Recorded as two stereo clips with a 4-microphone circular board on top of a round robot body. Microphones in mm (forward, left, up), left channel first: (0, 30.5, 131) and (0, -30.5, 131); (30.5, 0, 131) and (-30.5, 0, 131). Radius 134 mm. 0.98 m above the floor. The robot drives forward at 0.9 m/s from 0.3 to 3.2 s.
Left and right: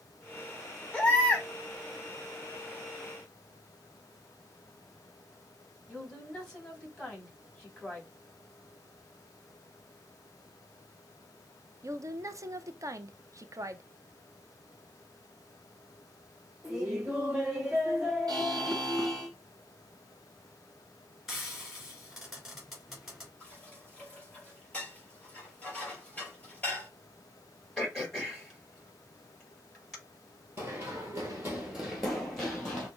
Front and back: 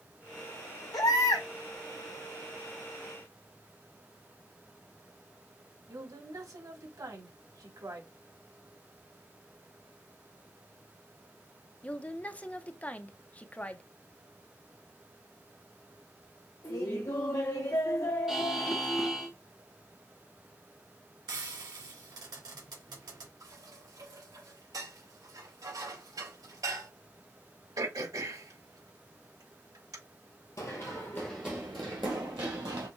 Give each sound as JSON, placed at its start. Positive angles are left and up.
{"t": 0.9, "sound": "a baby crying", "azimuth_deg": 15, "distance_m": 1.3}
{"t": 5.9, "sound": "a woman speaking", "azimuth_deg": 170, "distance_m": 3.5}
{"t": 11.8, "sound": "a woman speaking", "azimuth_deg": -65, "distance_m": 0.7}
{"t": 16.6, "sound": "laughter", "azimuth_deg": -20, "distance_m": 1.5}
{"t": 18.3, "sound": "a buzzer", "azimuth_deg": -100, "distance_m": 1.0}
{"t": 21.3, "sound": "frying", "azimuth_deg": 180, "distance_m": 3.0}
{"t": 23.4, "sound": "dishes clattering", "azimuth_deg": 160, "distance_m": 3.0}
{"t": 27.8, "sound": "throat clearing", "azimuth_deg": 170, "distance_m": 3.5}
{"t": 30.6, "sound": "running footsteps", "azimuth_deg": -35, "distance_m": 1.2}